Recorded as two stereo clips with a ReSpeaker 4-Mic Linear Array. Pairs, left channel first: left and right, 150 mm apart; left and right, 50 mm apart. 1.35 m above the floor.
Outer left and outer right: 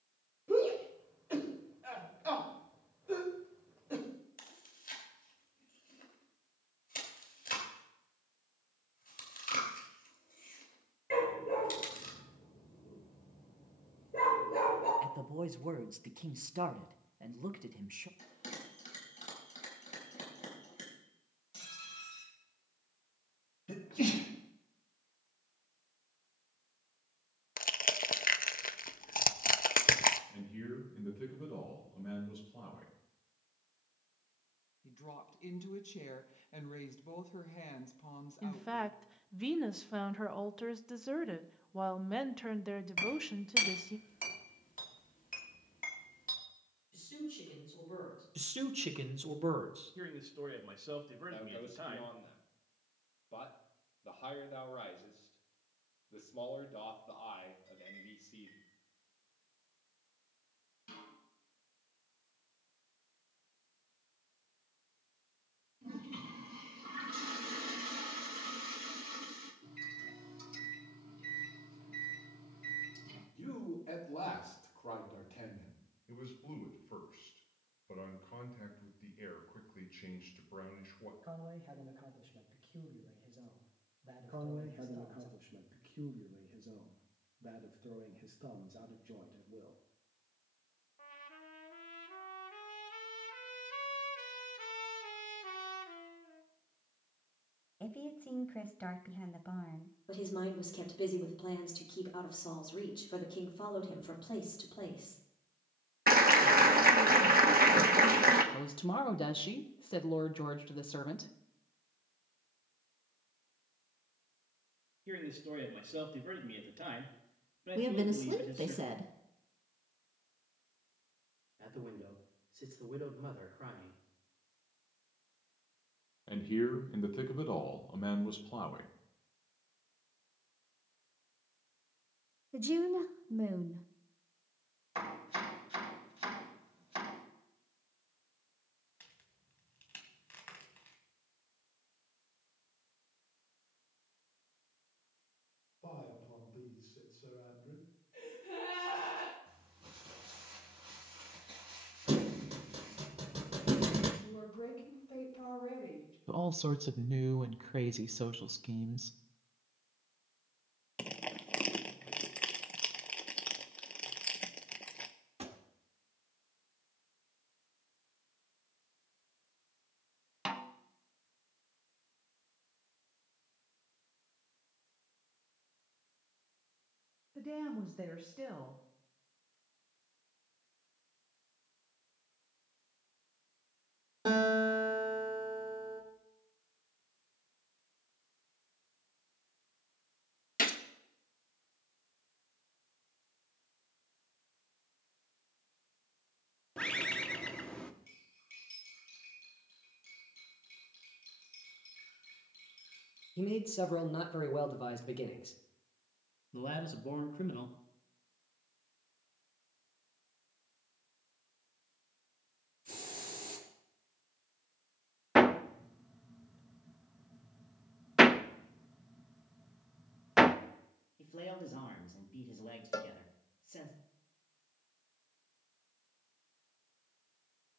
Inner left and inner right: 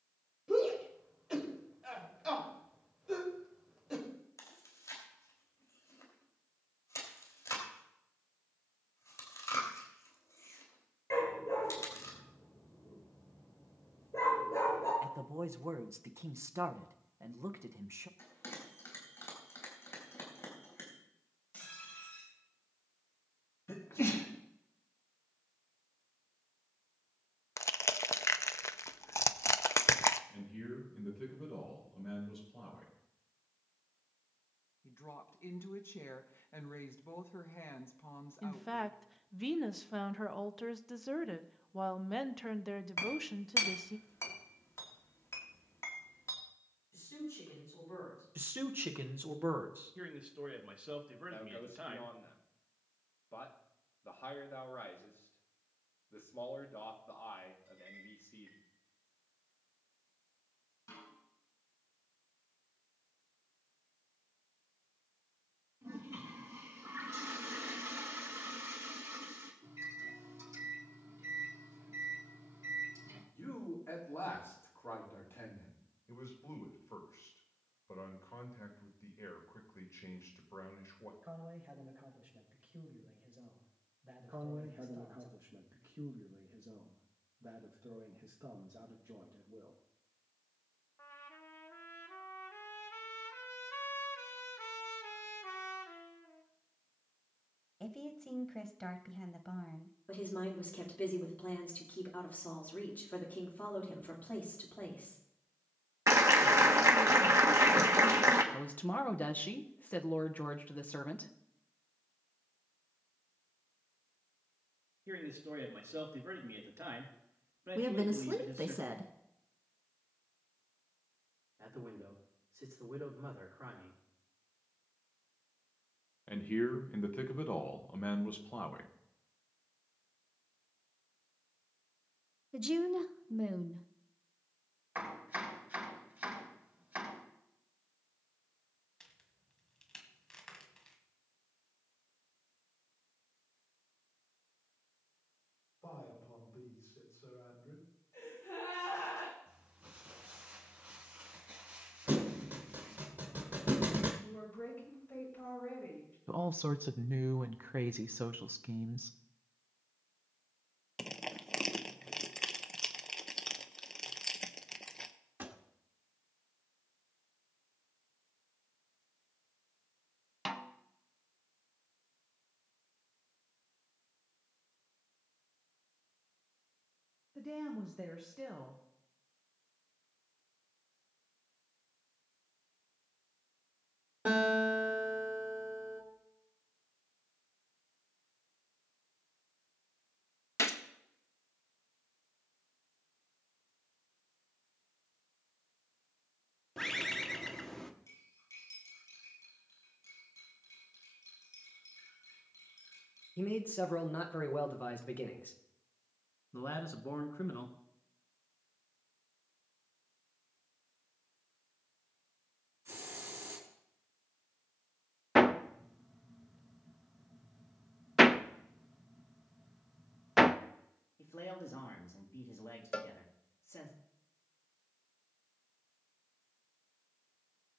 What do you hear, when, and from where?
0.5 s a shout: 15° right (ahead or behind), 5 m
4.4 s chewing: 75° left (ahead or behind), 4 m
11.1 s a dog barking: 70° left (ahead or behind), 6.5 m
15.0 s a man speaking: 65° right (ahead or behind), 1.0 m
18.2 s a bell: 55° left (ahead or behind), 4 m
21.5 s dishes clattering: 35° left (ahead or behind), 7.5 m
23.7 s a sneeze: 65° left (ahead or behind), 2.5 m
27.6 s crushing: 70° left (ahead or behind), 0.5 m
30.3 s a man speaking: 5° left (ahead or behind), 5.5 m
34.8 s a woman speaking: 50° left (ahead or behind), 1.3 m
38.4 s a woman speaking: 5° right (ahead or behind), 0.8 m
43.0 s a clink: 65° left (ahead or behind), 2 m
46.9 s a man speaking: 65° left (ahead or behind), 9 m
48.4 s a man speaking: 45° right (ahead or behind), 1.4 m
50.0 s a man speaking: 25° right (ahead or behind), 1.8 m
51.3 s a man speaking: 50° left (ahead or behind), 2 m
57.6 s a clink: 35° right (ahead or behind), 7 m
60.9 s a snare drum: 80° left, 9 m
65.8 s a toilet flushing: 80° right, 3 m
69.6 s a microwave: 85° right, 3 m
73.3 s a man speaking: 50° left (ahead or behind), 4.5 m
76.1 s a man speaking: 85° left, 2.5 m
81.2 s a man speaking: 35° right (ahead or behind), 5 m
84.3 s a man speaking: 85° right, 1.7 m
91.0 s a trumpet: 60° left (ahead or behind), 1.4 m
97.8 s a woman speaking: 10° left (ahead or behind), 0.9 m
100.1 s a woman speaking: 30° left (ahead or behind), 3.5 m
106.1 s a clap: 80° right, 1.5 m
108.5 s a woman speaking: 35° left (ahead or behind), 1.2 m
115.1 s a man speaking: 65° right (ahead or behind), 3.5 m
117.8 s a woman speaking: 50° right (ahead or behind), 1.9 m
121.6 s a man speaking: 80° right, 3.5 m
126.3 s a man speaking: 30° left (ahead or behind), 1.5 m
132.5 s a woman speaking: 15° right (ahead or behind), 0.8 m
134.9 s chopping: 40° right (ahead or behind), 7 m
139.0 s a crack: 10° left (ahead or behind), 2 m
145.8 s a man speaking: 65° left (ahead or behind), 7.5 m
148.1 s a gasp: 65° left (ahead or behind), 8.5 m
149.5 s crumpling: 35° right (ahead or behind), 4.5 m
152.1 s a thud: 40° right (ahead or behind), 2 m
154.2 s a woman speaking: 35° left (ahead or behind), 8.5 m
156.3 s a woman speaking: 45° right (ahead or behind), 0.6 m
161.0 s crushing: 10° left (ahead or behind), 0.8 m
165.4 s a pop: 45° right (ahead or behind), 1.2 m
170.4 s a snare drum: 5° right (ahead or behind), 0.9 m
177.3 s a woman speaking: 10° right (ahead or behind), 1.6 m
184.2 s a guitar: 30° right (ahead or behind), 4.5 m
190.6 s a gunshot: 65° left (ahead or behind), 1.1 m
196.8 s a bird: 5° left (ahead or behind), 1.1 m
198.1 s cutlery clinking: 85° left, 8.5 m
203.4 s a man speaking: 40° left (ahead or behind), 1.6 m
206.5 s a man speaking: 60° left (ahead or behind), 1.7 m
212.8 s a hiss: 70° right (ahead or behind), 4 m
215.3 s hammering: 5° right (ahead or behind), 0.5 m
221.2 s a man speaking: 65° left (ahead or behind), 3 m
222.9 s a cowbell: 25° left (ahead or behind), 0.5 m